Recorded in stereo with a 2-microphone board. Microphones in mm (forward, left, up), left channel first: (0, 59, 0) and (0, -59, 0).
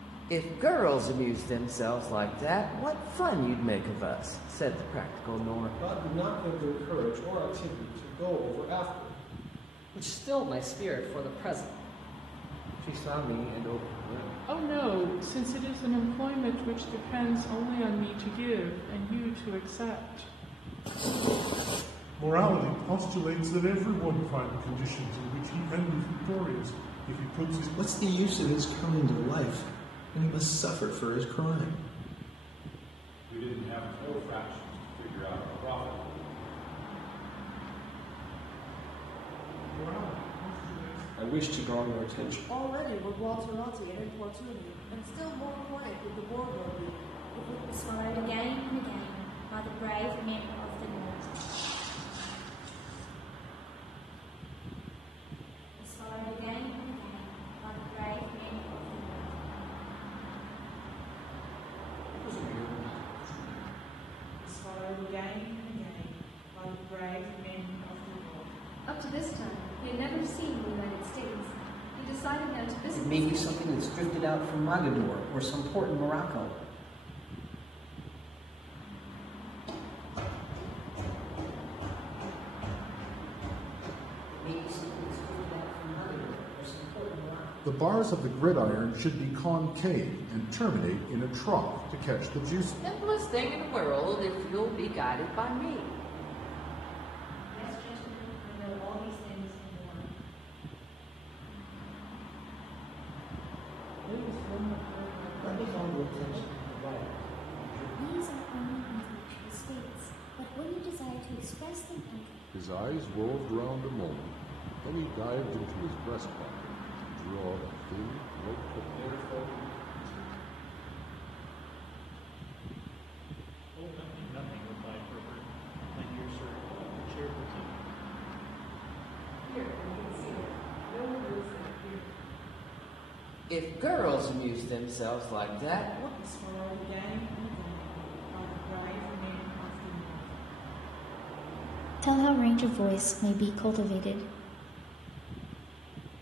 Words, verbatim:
If girls amused themselves like that, what fun you'd make of us, said the practical Nora. God would not go to encourage or activity to go over after, which stilled my spirit for the present. She saw me and opened the room. Oh no, since it is an employment which depends only on me to give and you to accept. Morality postulates that everyone find conditions in which he can be victorious if he puts his... What's the use of his coming to life when he must suffer for his crime? We didn't have no fractions to figure out a profit. Morality. I wish to draw your attention. Already were Walterotti and importunity, and still more quiet with the war will be. It would be swallowed again and again by the brave men of the north. Swallowed again and again by the brave men of the north. Swallowed again and again by the brave men of the north. Up to this time, he had never seen the United States. He decided now to visit. It may be something that's drifted out from Mogador or some port in Morocco. Maybe something that's drifted out from Mogador or some port in Morocco. The bars of the gridiron should be concave and terminate in a trough to catch the juices. Simplest thing in the world if you'll be guided by me. These are only intellectual states, but when you desire to express them outwardly. His eyes roved round a moment, then he dived into his breast pocket to draw a thin, red clip. Oh, nothing, nothing, replied Herbert. My dear sir, the chair for tea. Here, you can see it. No one knows that here. If girls amuse themselves like that, what is swallowed again and again by the brave men of the north. Tell how range of voice may be cultivated.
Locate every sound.
0.3 s a woman speaking: 25° left (ahead or behind), 0.6 m
5.8 s a man speaking: 70° right (ahead or behind), 1.5 m
9.9 s a man speaking: 5° right (ahead or behind), 1.1 m
12.8 s a man speaking: 30° right (ahead or behind), 0.9 m
14.5 s a woman speaking: 15° right (ahead or behind), 0.8 m
20.9 s tearing paper: 45° left (ahead or behind), 0.5 m
22.2 s a man speaking: 25° right (ahead or behind), 1.2 m
27.8 s a man speaking: 50° left (ahead or behind), 1.0 m
33.3 s a man speaking: 75° right (ahead or behind), 2.5 m
39.7 s a man speaking: 25° right (ahead or behind), 5 m
41.2 s a man speaking: 40° right (ahead or behind), 1.0 m
42.5 s a woman speaking: 35° left (ahead or behind), 1.3 m
47.7 s a woman speaking: 45° left (ahead or behind), 1.5 m
51.2 s a splash: 45° right (ahead or behind), 1.3 m
55.8 s a woman speaking: 25° right (ahead or behind), 4.5 m
62.1 s a man speaking: 15° left (ahead or behind), 2.5 m
64.4 s a woman speaking: 5° right (ahead or behind), 4.5 m
68.9 s a woman speaking: 20° left (ahead or behind), 2 m
72.9 s a man speaking: 10° right (ahead or behind), 1.0 m
79.7 s running footsteps: 50° right (ahead or behind), 1.8 m; by 84.0 s 80° right, 7 m
84.3 s a man speaking: 85° right, 4.5 m
87.7 s a man speaking: 30° right (ahead or behind), 0.8 m
92.8 s a woman speaking: 5° left (ahead or behind), 1.3 m
97.5 s a woman speaking: 10° right (ahead or behind), 3.5 m
104.1 s a woman speaking: 80° right, 1.3 m
105.4 s a man speaking: 10° right (ahead or behind), 2 m
108.0 s a woman speaking: 35° left (ahead or behind), 1.4 m
112.5 s a man speaking: 30° right (ahead or behind), 0.5 m
118.9 s a man speaking: 75° right (ahead or behind), 2.5 m
123.8 s a man speaking: 10° right (ahead or behind), 1.5 m
129.5 s a woman speaking: 5° left (ahead or behind), 2.5 m
133.5 s a woman speaking: 40° left (ahead or behind), 1.0 m
136.2 s a woman speaking: 45° right (ahead or behind), 1.3 m
142.0 s a woman speaking: 70° left (ahead or behind), 0.5 m